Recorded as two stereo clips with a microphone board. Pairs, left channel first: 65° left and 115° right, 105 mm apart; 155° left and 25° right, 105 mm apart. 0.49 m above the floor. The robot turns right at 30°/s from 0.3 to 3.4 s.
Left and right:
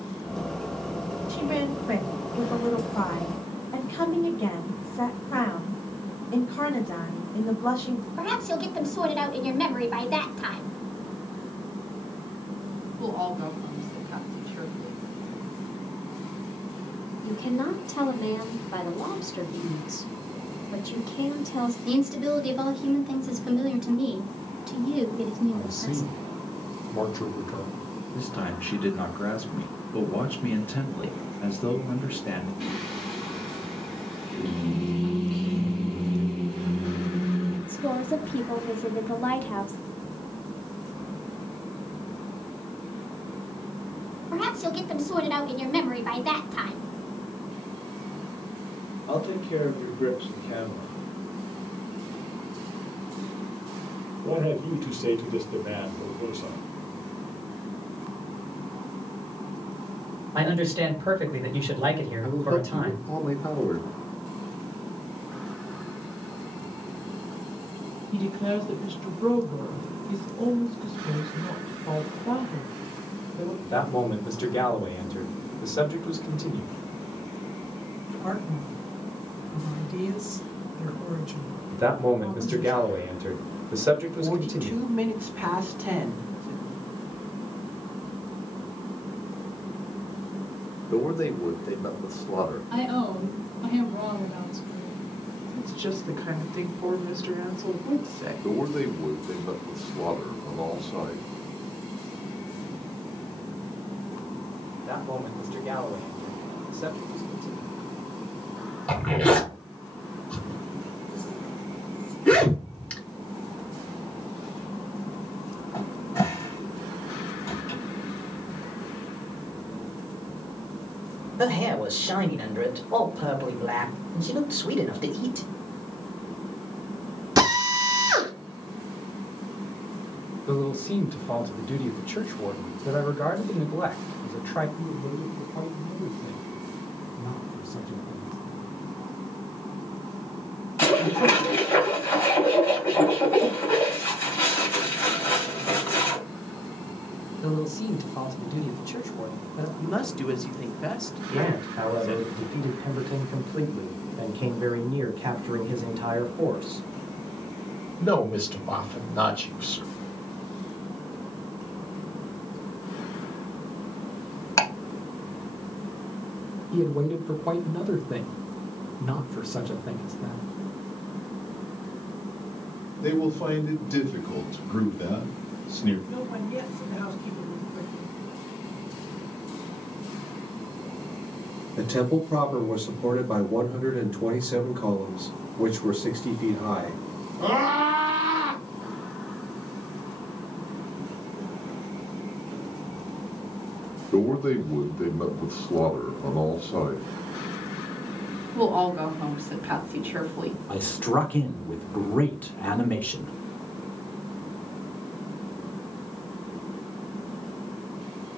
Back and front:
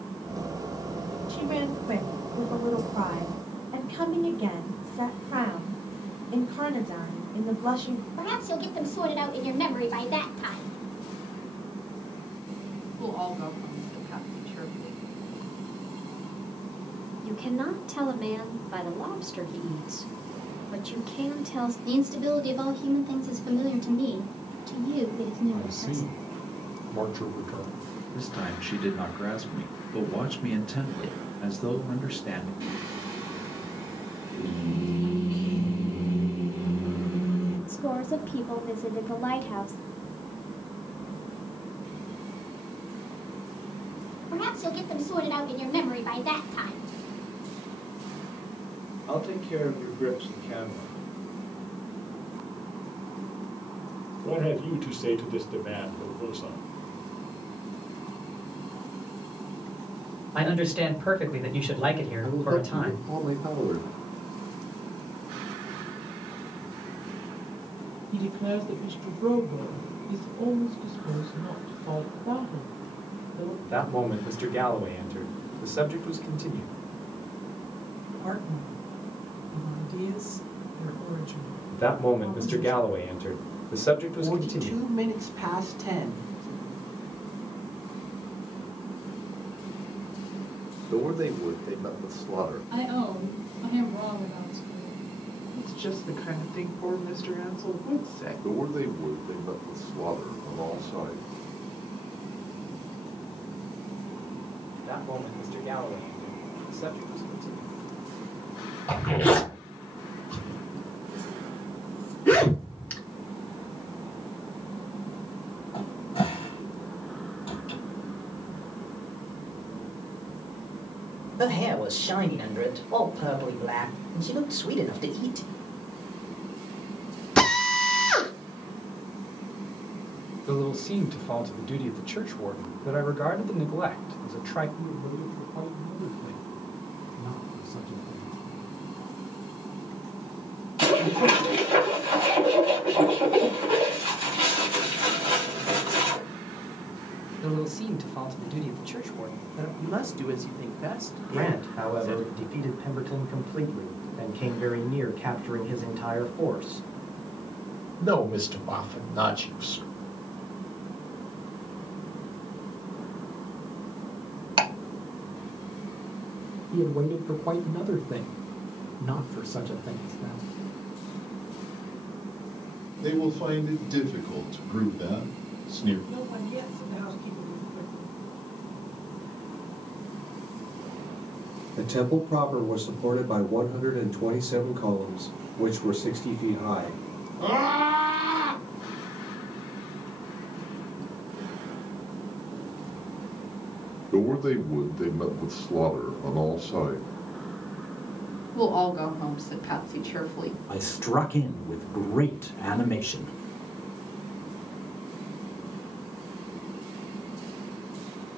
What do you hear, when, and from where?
1.3 s a woman speaking: 60° right, 2 m; by 8.1 s 5° left, 2 m
8.2 s a woman speaking: 150° left, 1.0 m
13.0 s a woman speaking: 90° right, 1.5 m
17.2 s a woman speaking: 55° left, 1.1 m
21.9 s a woman speaking: 30° right, 0.8 m
25.5 s a man speaking: 20° left, 1.6 m
28.1 s a man speaking: 90° left, 0.8 m
32.6 s singing: 20° right, 1.6 m
37.7 s a woman speaking: 115° left, 0.7 m
44.3 s a woman speaking: 155° left, 1.2 m
49.1 s a man speaking: 75° left, 1.1 m
54.2 s a man speaking: 105° right, 1.3 m
60.4 s a man speaking: 85° right, 1.4 m
62.2 s a man speaking: 5° left, 1.0 m
68.1 s a woman speaking: 10° right, 1.6 m
73.6 s a man speaking: 35° left, 1.4 m
78.2 s a man speaking: 25° right, 2.0 m
81.7 s a man speaking: 150° right, 1.2 m
84.2 s a woman speaking: 55° right, 1.0 m
90.9 s a man speaking: 20° left, 0.9 m
92.7 s a woman speaking: 20° right, 2 m
95.5 s a woman speaking: 135° right, 1.3 m
98.4 s a man speaking: 20° right, 0.8 m
104.8 s a man speaking: 55° right, 1.6 m
108.9 s a zipper: 125° left, 1.1 m
115.7 s a cupboard door: 125° left, 0.9 m
121.4 s a man speaking: 50° right, 1.8 m
127.4 s a drill: 125° right, 0.7 m
130.5 s a man speaking: 100° left, 1.1 m
134.8 s a man speaking: 20° left, 1.8 m
140.8 s dishes clattering: 5° left, 1.6 m
147.4 s a man speaking: 55° left, 0.9 m
149.8 s a man speaking: 10° right, 0.7 m
151.3 s a man speaking: 95° right, 1.2 m
158.0 s a man speaking: 5° left, 1.9 m
164.6 s ticking: 10° left, 1.1 m
166.7 s a man speaking: 35° right, 0.8 m
173.0 s a man speaking: 5° left, 2 m
176.1 s a woman speaking: 5° left, 2.5 m
181.8 s a man speaking: 45° right, 1.7 m
187.4 s a scream: 45° right, 2.5 m
194.1 s a man speaking: 75° left, 0.8 m
198.6 s a woman speaking: 175° right, 1.1 m
200.7 s a man speaking: 125° left, 0.9 m